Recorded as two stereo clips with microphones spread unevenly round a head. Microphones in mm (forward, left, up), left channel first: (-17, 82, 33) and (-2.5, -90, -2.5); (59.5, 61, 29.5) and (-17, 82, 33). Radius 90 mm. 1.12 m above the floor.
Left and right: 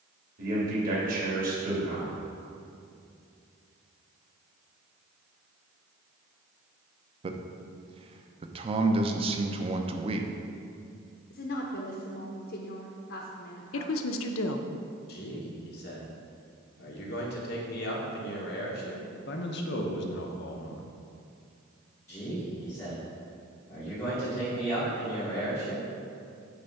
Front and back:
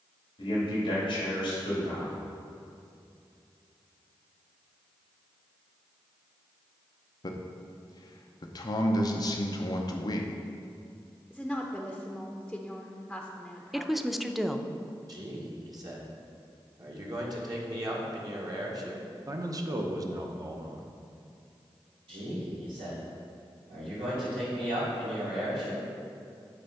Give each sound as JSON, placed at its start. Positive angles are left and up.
{"t": 0.4, "sound": "a man speaking", "azimuth_deg": -45, "distance_m": 2.5}
{"t": 7.2, "sound": "a man speaking", "azimuth_deg": -40, "distance_m": 0.7}
{"t": 11.3, "sound": "a woman speaking", "azimuth_deg": 70, "distance_m": 0.7}
{"t": 13.7, "sound": "a woman speaking", "azimuth_deg": 75, "distance_m": 0.6}
{"t": 15.1, "sound": "a man speaking", "azimuth_deg": 130, "distance_m": 1.5}
{"t": 19.3, "sound": "a man speaking", "azimuth_deg": 120, "distance_m": 0.9}
{"t": 22.1, "sound": "a man speaking", "azimuth_deg": 170, "distance_m": 2.5}